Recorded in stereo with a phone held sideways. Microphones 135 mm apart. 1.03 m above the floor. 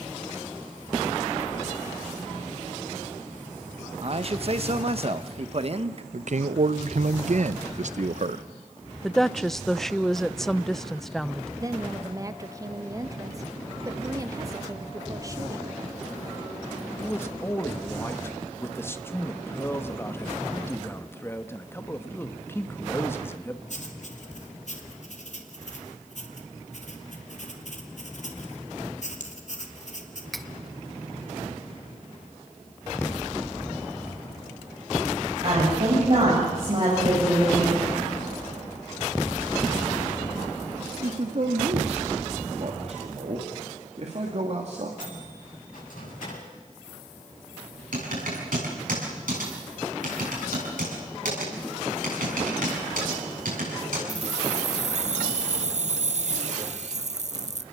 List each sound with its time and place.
4.0 s a man speaking: 45° right (ahead or behind), 1.1 m
6.1 s a man speaking: 60° right (ahead or behind), 0.6 m
9.0 s a woman speaking: centre (ahead or behind), 0.5 m
11.6 s a woman speaking: 25° right (ahead or behind), 1.1 m
17.0 s a man speaking: 15° left (ahead or behind), 1.0 m
23.7 s writing: 60° left (ahead or behind), 2.5 m
30.3 s cutlery clinking: centre (ahead or behind), 1.0 m
35.4 s a woman speaking: 45° right (ahead or behind), 7 m
41.0 s a man speaking: 55° right (ahead or behind), 2.5 m
45.0 s a microwave: 80° left, 8 m
47.9 s typing on a keyboard: 80° right, 7.5 m
54.1 s keys jangling: 55° right (ahead or behind), 0.7 m